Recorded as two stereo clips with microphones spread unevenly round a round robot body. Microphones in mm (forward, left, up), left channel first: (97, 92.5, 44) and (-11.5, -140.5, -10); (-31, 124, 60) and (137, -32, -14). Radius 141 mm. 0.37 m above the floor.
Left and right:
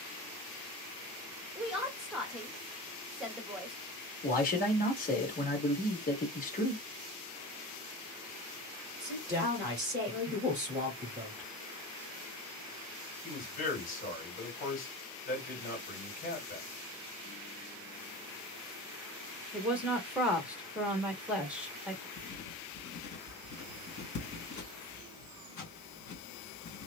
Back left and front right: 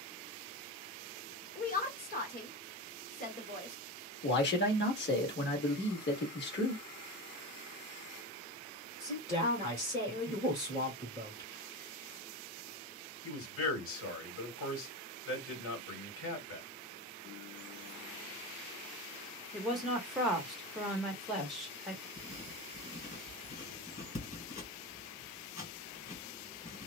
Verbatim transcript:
We aren't starting, said the voice. Why should I not say it when I believe that it is true? Sit down, I say, or you will swab the boat. He was very sorry, but of course, that did not bring the cat back. It was not frost, for on my flesh I...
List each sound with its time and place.
1.6 s a woman speaking: 175° right, 1.1 m
4.2 s a man speaking: 115° left, 1.3 m
9.0 s a woman speaking: 130° right, 1.3 m
13.2 s a man speaking: 125° left, 1.9 m
19.5 s a woman speaking: 75° right, 0.8 m
22.2 s writing: 70° left, 1.8 m